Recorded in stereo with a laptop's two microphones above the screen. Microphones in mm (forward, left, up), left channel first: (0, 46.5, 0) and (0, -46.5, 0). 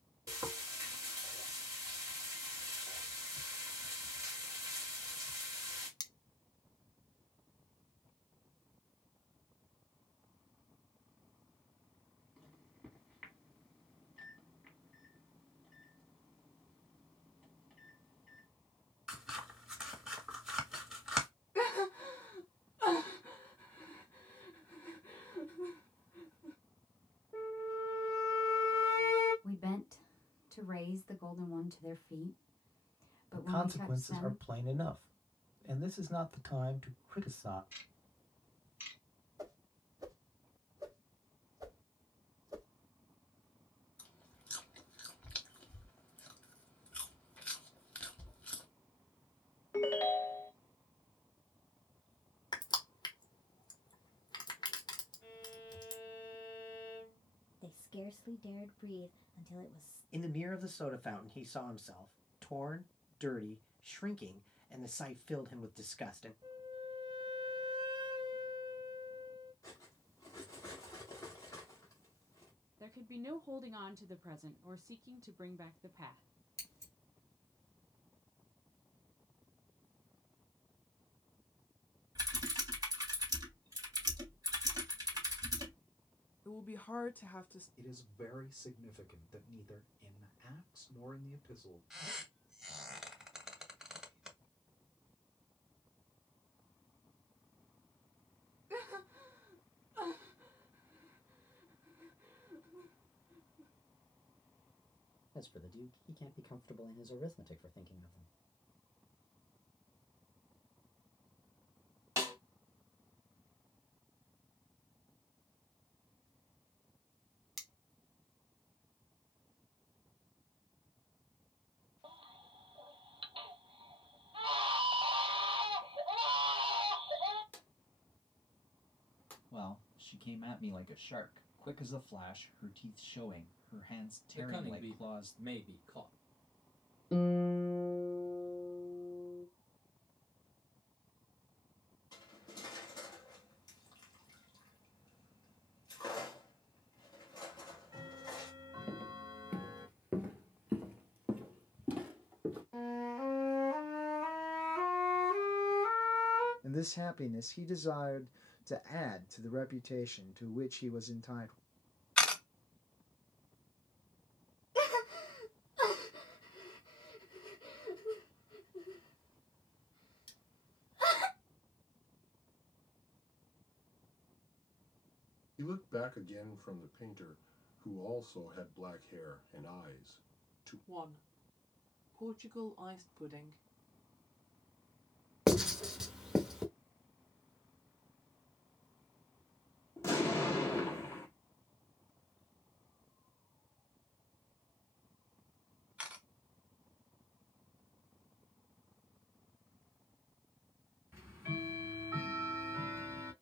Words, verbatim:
We bent to raise the golden one to their feet, but the consequences them, are plain enough, and this is not the time to criticize. They scarcely dared breathe until it was... In the mirror of the soda fountain, he saw himself, torn, dirty, shrinking, and the sight filled him with disgust. And there could be no holding on to the present or seeking to bring back the past. It will be hard to have to... It is very significant that neither in Acts nor in the epistle... As for the Duke, he can't be comfortable in his arithmetic for thinking of them. Well, she came at me like a shark, quick as a flash, her teeth showing, her hands tearing like beast claws. May be caught. In this happiness, he desired to add to the reputation to which he was entitled. He looked back again from the painter, who also had black hair and eyes, to one. Portugal iced pudding.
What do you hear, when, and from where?
0.3 s frying: 35° right (ahead or behind), 1.7 m
6.0 s cutlery clinking: 45° left (ahead or behind), 0.5 m
12.4 s a microwave: 10° left (ahead or behind), 1.5 m
19.1 s scissors: 5° right (ahead or behind), 2.5 m
21.6 s a gasp: 15° left (ahead or behind), 1.2 m
27.3 s a flute: 40° left (ahead or behind), 1.4 m
29.4 s a woman speaking: 30° left (ahead or behind), 1.4 m
33.3 s a man speaking: 25° right (ahead or behind), 2 m
37.7 s ticking: 25° right (ahead or behind), 1.6 m
39.4 s a whoosh: 40° right (ahead or behind), 1.0 m
44.0 s chewing: 15° left (ahead or behind), 1.3 m
49.7 s a ringtone: 30° left (ahead or behind), 0.7 m
52.5 s crushing: 50° left (ahead or behind), 1.1 m
55.2 s a violin: 20° left (ahead or behind), 1.8 m
57.6 s a woman speaking: 40° left (ahead or behind), 0.7 m
60.1 s a man speaking: 10° left (ahead or behind), 1.5 m
66.4 s a flute: 55° right (ahead or behind), 0.9 m
69.6 s cutlery clinking: 35° left (ahead or behind), 1.3 m
72.8 s a woman speaking: 35° right (ahead or behind), 0.6 m
76.6 s scissors: 35° left (ahead or behind), 1.4 m
82.2 s typing on a keyboard: 40° right (ahead or behind), 1.8 m
86.5 s a woman speaking: 20° left (ahead or behind), 0.6 m
87.8 s a man speaking: 45° left (ahead or behind), 1.7 m
91.9 s a squeak: 5° right (ahead or behind), 2.5 m
98.7 s a gasp: 20° right (ahead or behind), 0.7 m
105.3 s a man speaking: 40° left (ahead or behind), 0.9 m
112.2 s a snare drum: 30° right (ahead or behind), 1.9 m
117.6 s cutlery clinking: centre (ahead or behind), 1.1 m
122.0 s a baby crying: 75° right (ahead or behind), 0.6 m
127.5 s a drawer: 20° left (ahead or behind), 1.1 m
129.5 s a man speaking: 65° left (ahead or behind), 1.3 m
134.3 s a man speaking: 35° right (ahead or behind), 1.5 m
137.1 s a guitar: 10° left (ahead or behind), 1.7 m
142.1 s cutlery clinking: 45° left (ahead or behind), 0.9 m
147.5 s ticking: 40° right (ahead or behind), 1.0 m
148.9 s footsteps: 15° right (ahead or behind), 1.1 m
152.7 s a flute: centre (ahead or behind), 1.2 m
156.6 s a man speaking: 30° left (ahead or behind), 0.7 m
162.2 s a camera shutter: 10° left (ahead or behind), 0.9 m
164.8 s a gasp: 60° left (ahead or behind), 1.4 m
170.3 s cutlery clinking: 65° left (ahead or behind), 1.5 m
175.6 s a man speaking: 45° left (ahead or behind), 1.1 m
180.9 s a woman speaking: 40° right (ahead or behind), 2 m
185.5 s writing: 5° right (ahead or behind), 0.8 m
190.0 s an explosion: 30° left (ahead or behind), 1.1 m
196.0 s a camera shutter: 15° right (ahead or behind), 0.9 m
201.1 s ticking: 25° right (ahead or behind), 2 m